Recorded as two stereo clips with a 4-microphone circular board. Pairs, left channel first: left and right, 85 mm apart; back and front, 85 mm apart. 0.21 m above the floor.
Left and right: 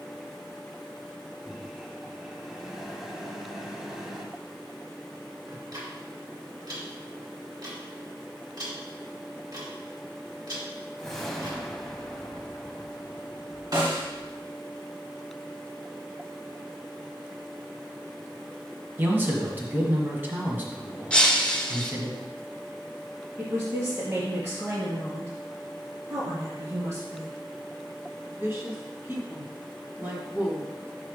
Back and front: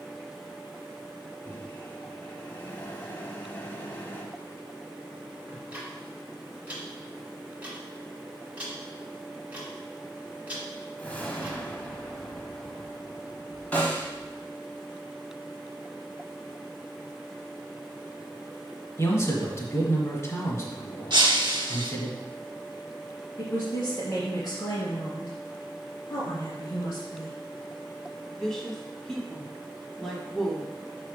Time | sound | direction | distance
1.5 | a microwave | 165° right | 1.0 m
5.5 | ticking | 70° right | 2 m
11.0 | a whoosh | 165° left | 1.3 m
13.7 | a snare drum | 110° right | 2 m
19.0 | a man speaking | 145° right | 1.4 m
21.1 | breaking glass | 15° left | 1.0 m
23.4 | a woman speaking | 125° right | 1.9 m
28.4 | a woman speaking | 100° right | 1.8 m